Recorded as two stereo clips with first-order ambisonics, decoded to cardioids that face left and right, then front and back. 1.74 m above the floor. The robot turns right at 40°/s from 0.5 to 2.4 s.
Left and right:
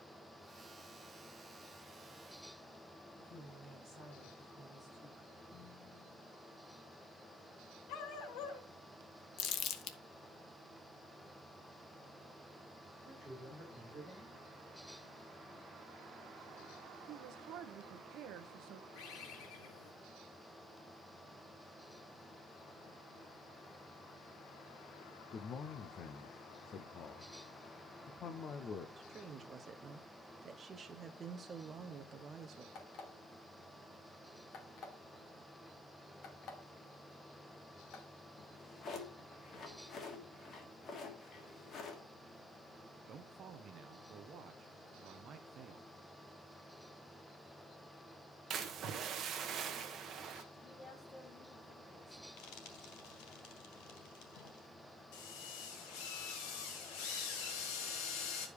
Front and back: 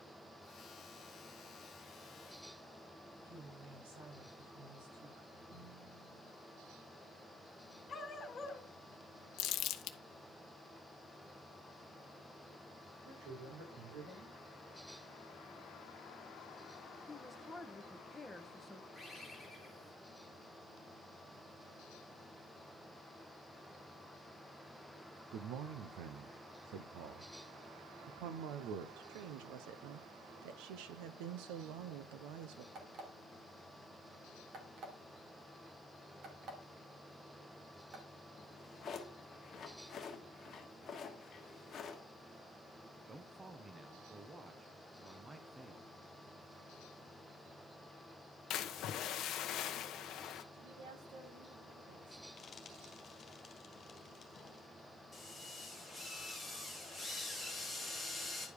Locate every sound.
3.2 s a woman speaking: 175° right, 7 m
5.3 s a ringtone: straight behind, 4 m
7.9 s a dog barking: 75° left, 3 m
9.4 s crumpling: 45° left, 0.9 m
13.1 s a man speaking: straight behind, 6 m
17.1 s a woman speaking: 90° right, 0.9 m
18.9 s a bird: 95° left, 2.5 m
25.3 s a man speaking: 150° left, 0.7 m
29.0 s a woman speaking: 160° right, 0.9 m
32.8 s an alarm clock: 135° left, 2.5 m
38.4 s a drawer: 50° left, 1.4 m
43.1 s a man speaking: 115° right, 0.7 m
48.5 s a splash: 40° right, 0.9 m
50.5 s a woman speaking: 165° left, 2 m
52.4 s frying: 70° left, 3.5 m
55.1 s a drill: 100° left, 2.5 m